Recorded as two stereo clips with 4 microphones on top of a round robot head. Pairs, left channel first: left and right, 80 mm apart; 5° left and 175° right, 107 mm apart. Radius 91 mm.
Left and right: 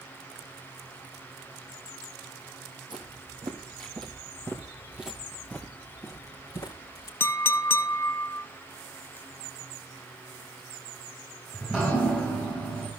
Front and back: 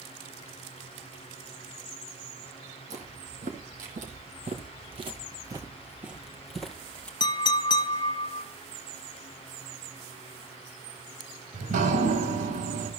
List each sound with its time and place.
2.9 s footsteps: 140° right, 2.5 m; by 7.1 s 80° left, 1.7 m
7.2 s a clink: 45° left, 0.7 m
11.5 s dripping: 175° right, 3.5 m